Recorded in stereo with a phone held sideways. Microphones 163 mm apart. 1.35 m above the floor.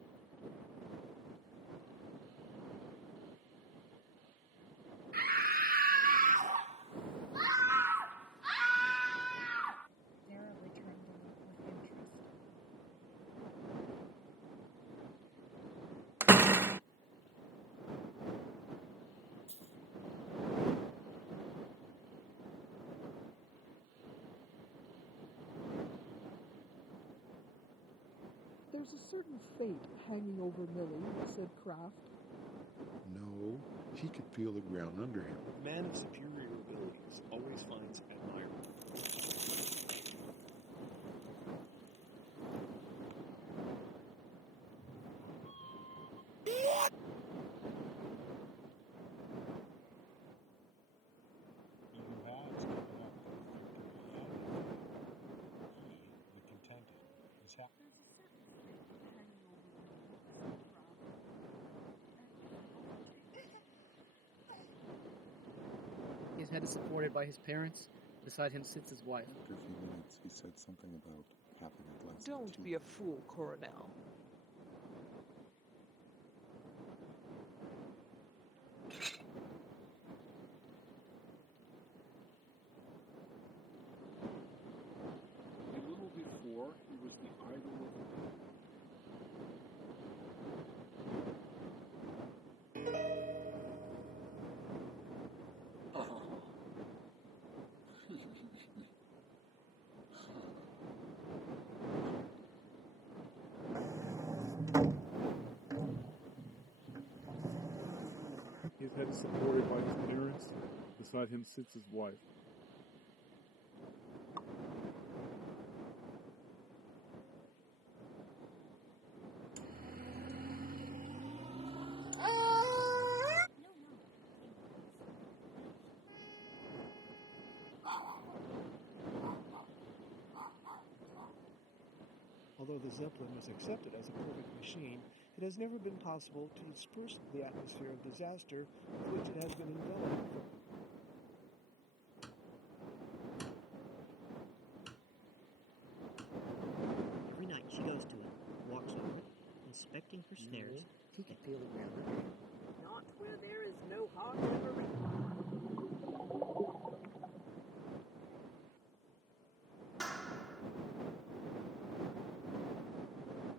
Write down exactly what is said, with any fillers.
There's a certain fate hanging over Millie, said Kraft. No, he could feel the ground under him. A man of superior abilities always finds admirable. What? His head is supported by his parents. Beside him sits his wife. After a few minutes, he said something about having a glass. Don't be a fool, Coronel. A little before, he was the idol of the people. His head is supported by his parents. Beside him sits his wife. Although the Zeppelin was accepted as a perfect machine, it has never been possible to disperse the atmosphere of disaster with which it has been enveloped. Every night she goes to it, walks over it, inspecting her snares. Who can feel the ground? Not where there is no hard memory.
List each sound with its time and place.
5.1 s a scream: 85° right; by 9.9 s 10° left (ahead or behind)
10.3 s a woman speaking: 75° left (ahead or behind)
16.2 s a door slam: 15° right (ahead or behind)
19.5 s a dropped coin: 45° left (ahead or behind)
28.7 s a woman speaking: 35° left (ahead or behind)
33.0 s a man speaking: 5° right (ahead or behind)
35.5 s a man speaking: 55° right (ahead or behind)
38.6 s a crack: 45° right (ahead or behind)
44.7 s a cat meowing: 45° left (ahead or behind)
46.5 s a shout: 50° right (ahead or behind)
51.9 s a man speaking: 45° left (ahead or behind)
57.8 s a woman speaking: 15° left (ahead or behind)
63.3 s a gasp: 65° left (ahead or behind)
66.4 s a man speaking: 80° right
69.3 s a man speaking: 40° left (ahead or behind)
72.2 s a woman speaking: 5° left (ahead or behind)
78.9 s a clink: centre (ahead or behind)
85.7 s a man speaking: 10° left (ahead or behind)
92.8 s a piano: 55° right (ahead or behind)
95.9 s laughter: 40° right (ahead or behind)
103.8 s a sliding door: 20° right (ahead or behind)
108.8 s a man speaking: 65° left (ahead or behind)
114.4 s dripping: 15° right (ahead or behind)
119.6 s a siren: 65° right (ahead or behind); by 123.5 s 20° right (ahead or behind)
123.6 s a woman speaking: 40° left (ahead or behind)
126.1 s a trumpet: 25° left (ahead or behind)
127.8 s a dog barking: 35° right (ahead or behind)
132.6 s a man speaking: 50° left (ahead or behind)
139.4 s tearing paper: 50° left (ahead or behind)
142.2 s an alarm clock: 5° left (ahead or behind)
147.3 s a man speaking: 50° left (ahead or behind)
150.4 s a man speaking: 85° right
152.8 s a woman speaking: 20° left (ahead or behind)
154.9 s a splash: 5° left (ahead or behind)
160.0 s a clap: 5° left (ahead or behind)